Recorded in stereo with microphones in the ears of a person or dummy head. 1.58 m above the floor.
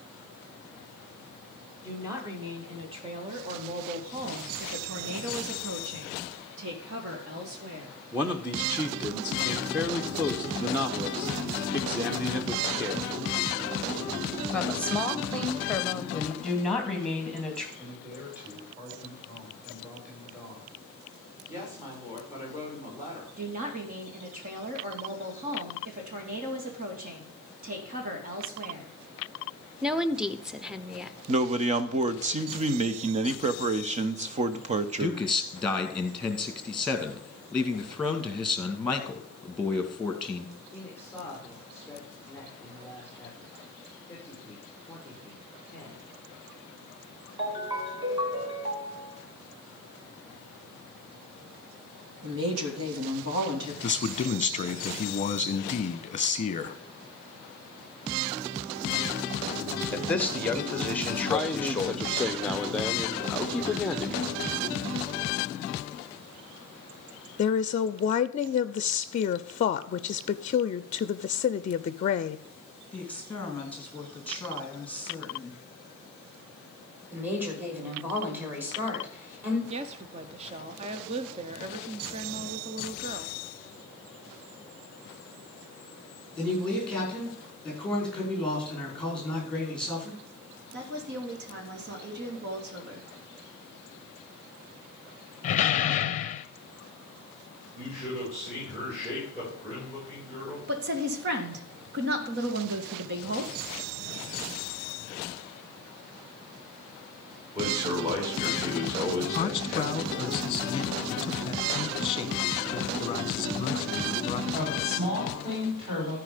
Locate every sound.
1.8 s a woman speaking: 20° right (ahead or behind), 2.5 m; by 8.0 s 55° right (ahead or behind), 2.5 m
8.1 s a man speaking: 15° right (ahead or behind), 0.9 m
14.5 s a woman speaking: 10° left (ahead or behind), 1.4 m
16.4 s a woman speaking: 5° left (ahead or behind), 2.5 m
17.8 s a man speaking: 10° right (ahead or behind), 4 m
21.5 s a woman speaking: 20° right (ahead or behind), 5.5 m
23.4 s a woman speaking: 45° right (ahead or behind), 2.5 m
29.8 s a woman speaking: 5° right (ahead or behind), 0.7 m
31.3 s a man speaking: 35° right (ahead or behind), 0.8 m
35.0 s a man speaking: 5° left (ahead or behind), 1.8 m
40.6 s a man speaking: 15° left (ahead or behind), 6 m
47.4 s a ringtone: 25° right (ahead or behind), 2.5 m
52.2 s a woman speaking: 90° right, 3 m
53.8 s a man speaking: 35° left (ahead or behind), 1.0 m
59.9 s a man speaking: 5° left (ahead or behind), 1.1 m
61.3 s a man speaking: centre (ahead or behind), 0.6 m
67.4 s a woman speaking: 45° left (ahead or behind), 0.5 m
72.9 s a woman speaking: 10° left (ahead or behind), 3 m
77.1 s a woman speaking: 10° right (ahead or behind), 3.5 m
79.7 s a woman speaking: 35° right (ahead or behind), 0.8 m
86.4 s a man speaking: 5° left (ahead or behind), 5 m
90.7 s a woman speaking: 60° right (ahead or behind), 2.5 m
95.4 s a door slam: 40° left (ahead or behind), 0.7 m
97.8 s a man speaking: 15° right (ahead or behind), 6.5 m
100.7 s a woman speaking: 60° right (ahead or behind), 1.7 m
107.5 s a man speaking: 20° right (ahead or behind), 5 m
109.2 s a man speaking: 25° left (ahead or behind), 0.9 m
114.5 s a woman speaking: 30° right (ahead or behind), 6.5 m